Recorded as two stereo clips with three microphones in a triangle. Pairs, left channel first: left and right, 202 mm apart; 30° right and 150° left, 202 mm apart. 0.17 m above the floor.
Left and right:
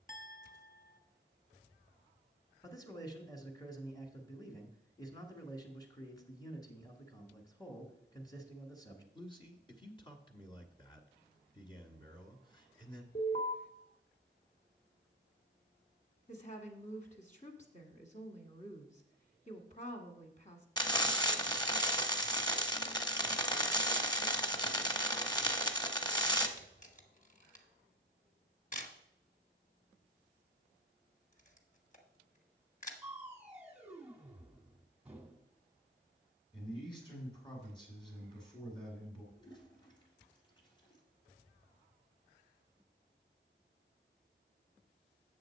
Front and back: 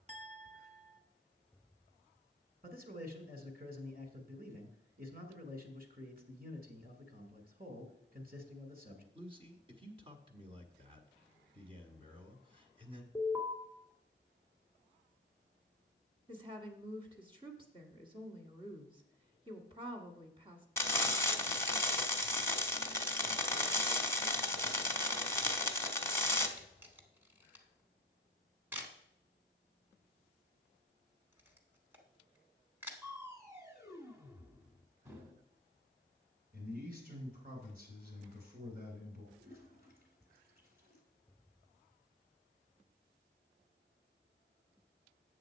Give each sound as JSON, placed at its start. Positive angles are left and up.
{"t": 0.1, "sound": "a clink", "azimuth_deg": 110, "distance_m": 1.0}
{"t": 2.6, "sound": "a man speaking", "azimuth_deg": 155, "distance_m": 1.6}
{"t": 9.2, "sound": "a man speaking", "azimuth_deg": 125, "distance_m": 1.3}
{"t": 13.2, "sound": "an alarm", "azimuth_deg": 90, "distance_m": 1.4}
{"t": 16.3, "sound": "a woman speaking", "azimuth_deg": 105, "distance_m": 1.5}
{"t": 20.8, "sound": "frying", "azimuth_deg": 35, "distance_m": 0.9}
{"t": 26.6, "sound": "a camera shutter", "azimuth_deg": 75, "distance_m": 1.3}
{"t": 33.0, "sound": "crushing", "azimuth_deg": -165, "distance_m": 1.5}
{"t": 36.5, "sound": "a man speaking", "azimuth_deg": 145, "distance_m": 2.5}
{"t": 39.4, "sound": "a toilet flushing", "azimuth_deg": 150, "distance_m": 2.0}